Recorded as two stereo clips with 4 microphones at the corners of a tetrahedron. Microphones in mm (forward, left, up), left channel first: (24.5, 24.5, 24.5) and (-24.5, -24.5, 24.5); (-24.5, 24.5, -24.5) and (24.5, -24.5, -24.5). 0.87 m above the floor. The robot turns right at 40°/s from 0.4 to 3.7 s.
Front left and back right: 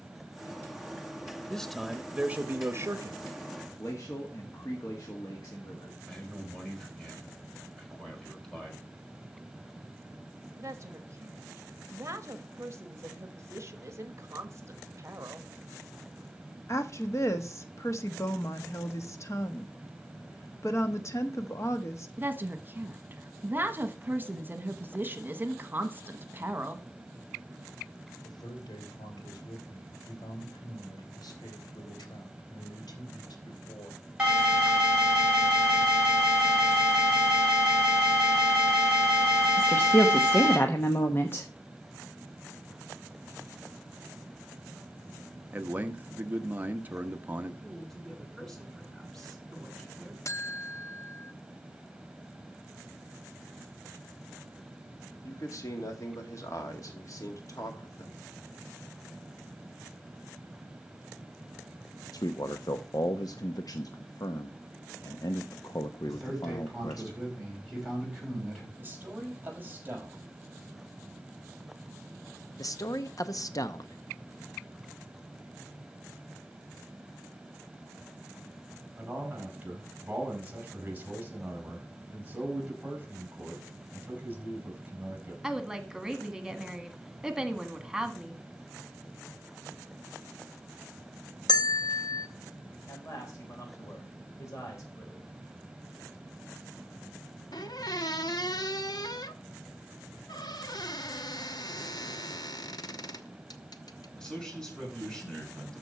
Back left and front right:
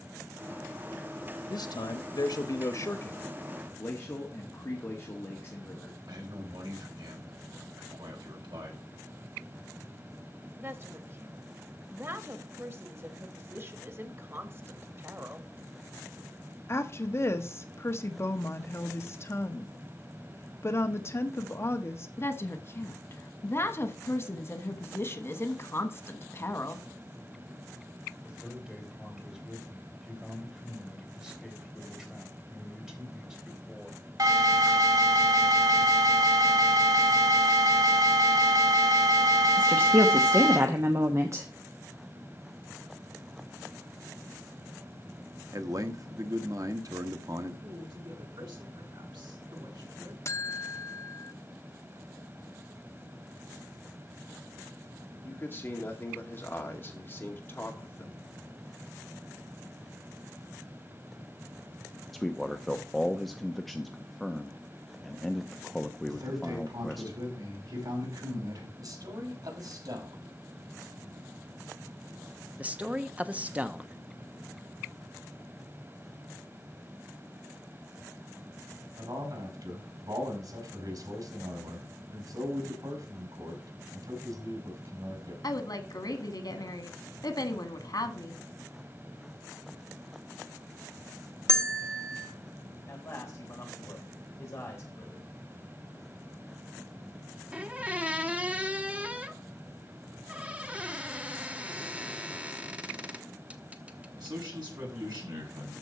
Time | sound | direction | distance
1.5 | a man speaking | 125° left | 0.7 m
3.8 | a man speaking | 80° left | 1.8 m
6.1 | a man speaking | 40° right | 5 m
10.6 | a woman speaking | 95° right | 1.4 m
16.7 | a woman speaking | 85° left | 1.3 m
22.2 | a woman speaking | 175° left | 1.2 m
28.2 | a man speaking | 35° left | 3.5 m
34.2 | an alarm | 60° right | 6.5 m
39.6 | a woman speaking | 5° right | 1.0 m
45.5 | a man speaking | 70° right | 1.1 m
47.6 | a woman speaking | 40° right | 7.5 m
50.2 | a buzzer | 85° left | 0.7 m
55.2 | a man speaking | 75° left | 2.5 m
62.1 | a man speaking | 45° left | 0.7 m
66.0 | a man speaking | 50° right | 6.5 m
68.8 | a man speaking | 75° right | 6.5 m
72.6 | a man speaking | 20° left | 0.8 m
79.0 | a man speaking | 65° right | 5 m
85.4 | a woman speaking | 140° left | 1.7 m
91.5 | a bell | 55° left | 1.1 m
92.9 | a man speaking | 90° left | 4 m
97.5 | a squeak | 25° left | 0.9 m
104.2 | a man speaking | 35° right | 6.5 m